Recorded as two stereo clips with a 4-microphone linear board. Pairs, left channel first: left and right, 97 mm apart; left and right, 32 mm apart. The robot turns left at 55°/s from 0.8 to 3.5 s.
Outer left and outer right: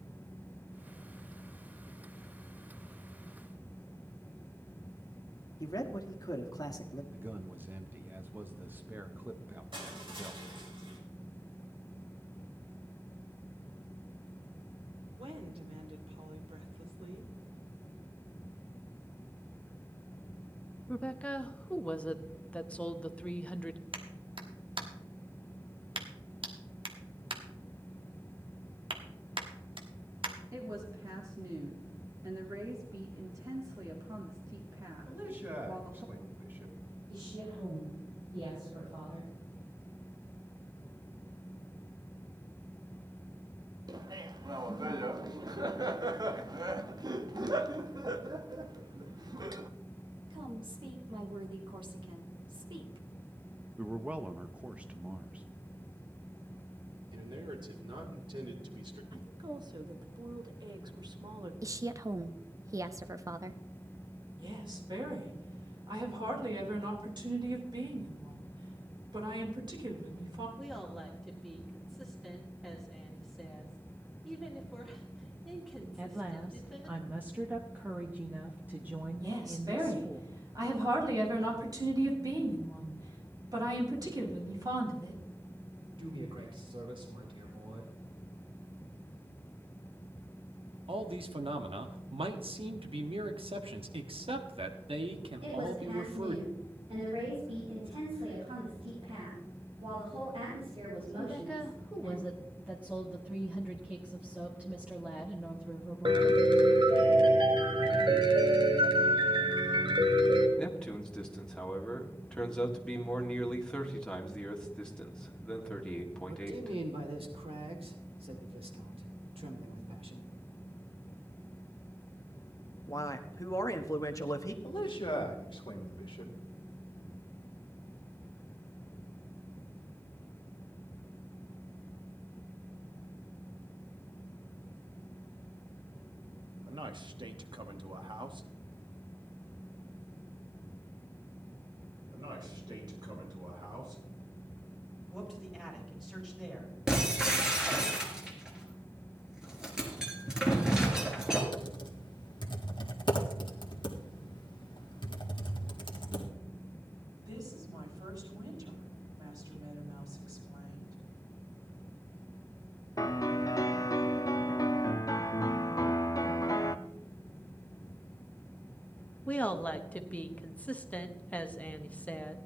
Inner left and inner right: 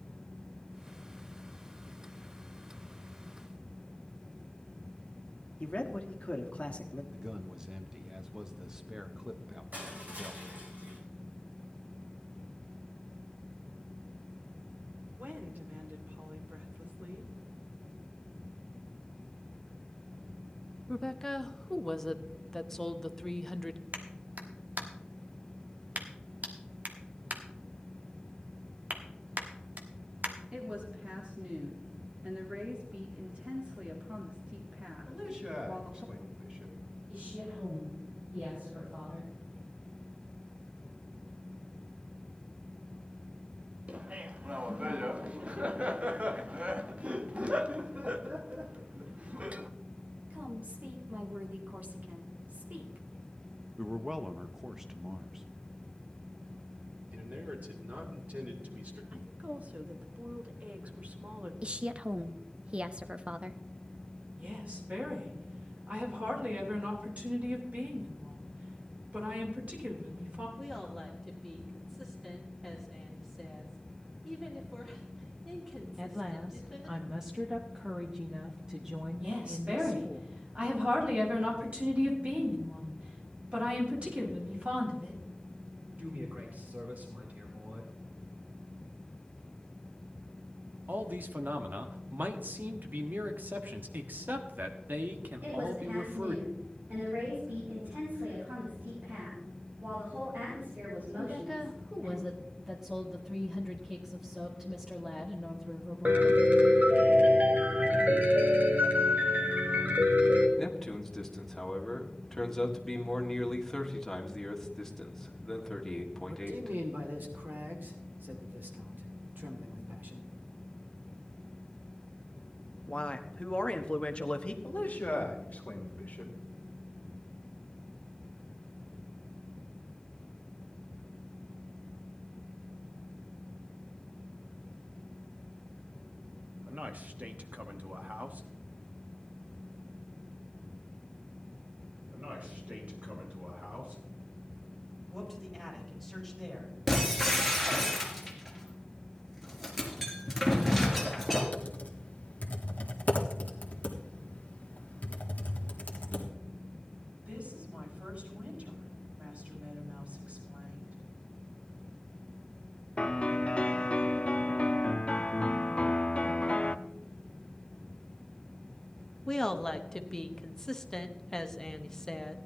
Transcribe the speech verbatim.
He read what he could of classic lit. The gun was empty, as was the spare clip pouch on the belt. When? Demanded Polly breathlessly. Rebecca, who was it that sold the three hundred? It was past noon, and the rays beat intensely upon the steep path. Alicia, exclaimed Alicia. Is she at home? He asked her father. Well, Come, speak, my worthy Corsican. Speak. We were well on our course to Mars. Your narrative is not intended to be strictly. I think also that the boiled eggs were smaller. Is she at home? He asked of her father. Yes, very. I have hardly ever an opportunity of being in one, but I am particularly fond. We all like to be consistent, as Annie says, even if we're inconsistent. At last, I mustered up courage enough to join yes, in very. School. I have hardly ever an opportunity of being in one, but I am particularly fond of it. Do me a great service, my dear boy. All these phenomena might seem to be mere exceptions, except that they can it all be referred to. And the rays beat intensely upon the steep path, while the whole atmosphere was motionless. Rebecca, who was it that sold the three hundred cakes of soap to Mister Ladd in North Riverboro? Neptune's distance, however, turns out to be more nearly thirty times the Earth's distance than thirty-eight point eight. What do you mean by those crags? Said the Viscount, trembling with passion. Why, who are influential if he... Alicia, exclaimed the bishop. A nice state to come into a house. A nice state to come into a house. Go up to the attic and search there. This is my first winter, Master Meadowmouse explained. We all like to be consistent, as Annie said.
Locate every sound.
5.6 s a man speaking: 40° left (ahead or behind), 1.5 m
7.1 s a man speaking: 20° right (ahead or behind), 0.8 m
9.7 s crushing: 60° right (ahead or behind), 3.5 m
15.2 s a woman speaking: 75° right (ahead or behind), 2 m
20.9 s a woman speaking: 15° left (ahead or behind), 0.7 m
23.9 s a clap: 60° right (ahead or behind), 1.2 m
30.5 s a woman speaking: 35° right (ahead or behind), 1.3 m
35.1 s a man speaking: 25° right (ahead or behind), 3 m
37.1 s a woman speaking: 55° right (ahead or behind), 5.5 m
43.9 s laughter: 45° right (ahead or behind), 0.9 m
50.3 s a woman speaking: 60° right (ahead or behind), 2 m
53.8 s a man speaking: 15° right (ahead or behind), 0.5 m
57.1 s a man speaking: 55° right (ahead or behind), 2.5 m
59.1 s a woman speaking: 45° right (ahead or behind), 1.3 m
61.6 s a woman speaking: 35° right (ahead or behind), 0.7 m
64.4 s a woman speaking: 50° right (ahead or behind), 3 m
70.6 s a woman speaking: 5° right (ahead or behind), 2 m
76.0 s a woman speaking: 20° right (ahead or behind), 0.9 m
79.2 s a woman speaking: 40° right (ahead or behind), 4 m
86.0 s a man speaking: 60° right (ahead or behind), 3 m
90.9 s a man speaking: 70° right (ahead or behind), 1.3 m
95.4 s a woman speaking: 85° right, 7 m
101.2 s a woman speaking: 15° right (ahead or behind), 1.4 m
106.0 s a piano: 55° right (ahead or behind), 1.6 m
110.6 s a man speaking: 10° left (ahead or behind), 1.8 m
116.3 s a man speaking: 80° right, 2 m
122.9 s a man speaking: 35° left (ahead or behind), 1.1 m
124.6 s a man speaking: 60° left (ahead or behind), 1.9 m
136.7 s a man speaking: 55° right (ahead or behind), 1.1 m
142.1 s a man speaking: 50° right (ahead or behind), 5.5 m
145.1 s a man speaking: 5° right (ahead or behind), 4.5 m
146.9 s breaking glass: 5° right (ahead or behind), 3 m
151.5 s typing on a keyboard: 50° left (ahead or behind), 1.4 m
157.2 s a woman speaking: 45° right (ahead or behind), 5 m
163.0 s a piano: 35° left (ahead or behind), 0.6 m
169.3 s a woman speaking: 15° left (ahead or behind), 0.9 m